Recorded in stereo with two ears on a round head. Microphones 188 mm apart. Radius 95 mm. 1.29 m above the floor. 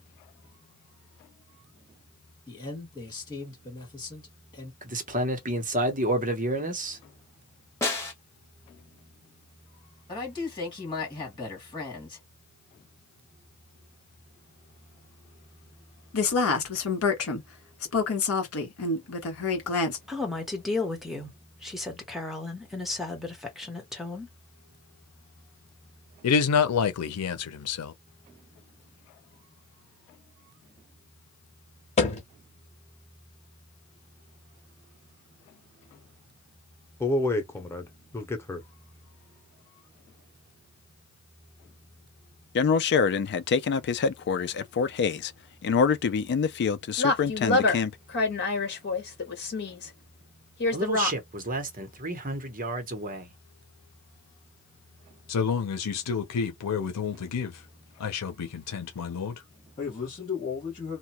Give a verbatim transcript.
The end, the esteemed, beneficent, and could this planet be inside the orbit of Uranus? But I do think he might have better friends. This last was from Bertram, spoken softly and with a hurried glance. How am I to deal with you? She said to Carolyn in a sad but affectionate tone. It is not likely, he answered himself. Go away, comrade. You'll get hurt. General Sheridan had taken up his headquarters at Fort Hays in order to be in the field to superintend the camp. Cried an Irish voice that was Smee's. Here's the, the little ship was less than three hundred yards away. So long as you still keep wherewithal to give, I shall be content, my lord. I have listened to all that you have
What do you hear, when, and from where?
2.5 s a man speaking: 20° left (ahead or behind), 2 m
4.8 s a man speaking: 40° right (ahead or behind), 0.8 m
7.8 s a snare drum: 15° left (ahead or behind), 1.6 m
10.1 s a woman speaking: 20° left (ahead or behind), 2 m
16.1 s a woman speaking: 70° left (ahead or behind), 1.8 m
20.1 s a woman speaking: centre (ahead or behind), 1.2 m
26.2 s a man speaking: 75° left (ahead or behind), 0.6 m
32.0 s a thud: 30° left (ahead or behind), 1.1 m
37.0 s a man speaking: 10° left (ahead or behind), 0.7 m
42.5 s a man speaking: 55° left (ahead or behind), 0.5 m
47.0 s a woman speaking: 55° left (ahead or behind), 1.8 m
50.7 s a man speaking: 40° right (ahead or behind), 0.9 m
55.3 s a man speaking: 85° left, 0.7 m
59.8 s a man speaking: 25° left (ahead or behind), 1.4 m